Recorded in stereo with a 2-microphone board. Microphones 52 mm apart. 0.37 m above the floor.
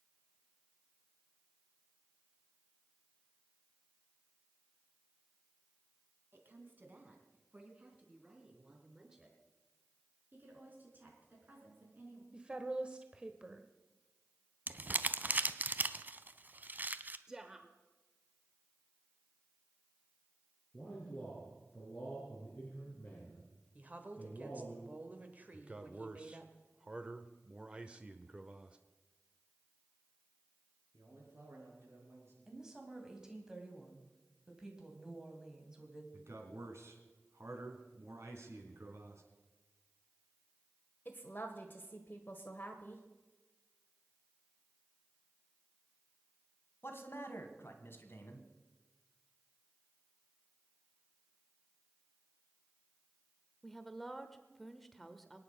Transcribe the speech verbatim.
It comes to that, where you have to be writing while you munch it. He could always detect the presence of any... The Federalist paper. Down. Wise law, the law of the ignorant man. He huddled the against the bole of a tree. It got when worse, he made up. Harder, more icy and crevassed. The only flower known to have wings. In the summer of eighteen thirty-one, the people of New Orleans were bid. It got worse, harder, more icy and crevassed. It's lovely to see people so happy. What's the matter? Cried Mister Damon. We have a large furnished house up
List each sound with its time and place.
6.3 s a woman speaking: 45° right (ahead or behind), 2.5 m; by 9.4 s 20° right (ahead or behind), 5 m
10.3 s a woman speaking: 35° right (ahead or behind), 5 m
12.3 s a woman speaking: 20° right (ahead or behind), 1.1 m
14.7 s crumpling: 35° right (ahead or behind), 0.6 m
17.3 s a woman speaking: 15° right (ahead or behind), 0.9 m
20.7 s a man speaking: 20° left (ahead or behind), 4.5 m
23.8 s a woman speaking: 30° right (ahead or behind), 1.7 m
25.5 s a man speaking: 20° right (ahead or behind), 0.9 m
30.9 s a man speaking: 55° right (ahead or behind), 6 m
32.5 s a woman speaking: 10° right (ahead or behind), 3 m
36.1 s a man speaking: 65° right (ahead or behind), 3 m
41.0 s a woman speaking: 35° left (ahead or behind), 1.3 m
46.8 s a man speaking: 50° left (ahead or behind), 2 m
53.6 s a woman speaking: 5° left (ahead or behind), 1.1 m